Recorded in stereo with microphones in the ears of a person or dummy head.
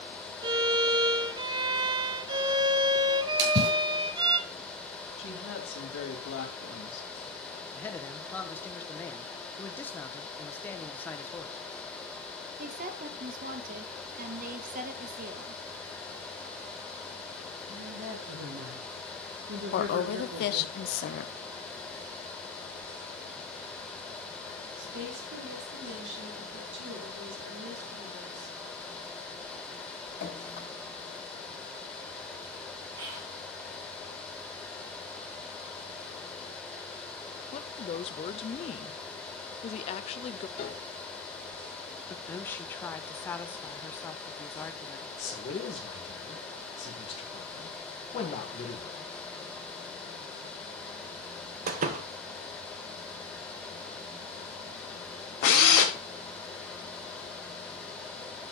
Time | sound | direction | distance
0.4 | a violin | 20° right (ahead or behind) | 0.8 m
3.4 | a splash | 40° right (ahead or behind) | 4.5 m
5.2 | a woman speaking | 85° left | 2.5 m
7.7 | a man speaking | 20° left (ahead or behind) | 1.0 m
12.6 | a woman speaking | 40° right (ahead or behind) | 1.2 m
17.7 | a man speaking | 60° right (ahead or behind) | 2 m
19.7 | a woman speaking | 70° left (ahead or behind) | 0.9 m
24.8 | a woman speaking | 65° right (ahead or behind) | 3.5 m
30.2 | dripping | 55° left (ahead or behind) | 5.5 m
33.0 | whispering | 65° right (ahead or behind) | 3.5 m
37.5 | a woman speaking | 40° left (ahead or behind) | 0.6 m
40.6 | a piano | 45° left (ahead or behind) | 1.0 m
42.1 | a woman speaking | 5° left (ahead or behind) | 0.5 m
45.2 | a man speaking | 30° left (ahead or behind) | 1.9 m
51.7 | a door slam | 40° right (ahead or behind) | 0.5 m
55.4 | a drill | 55° left (ahead or behind) | 2.5 m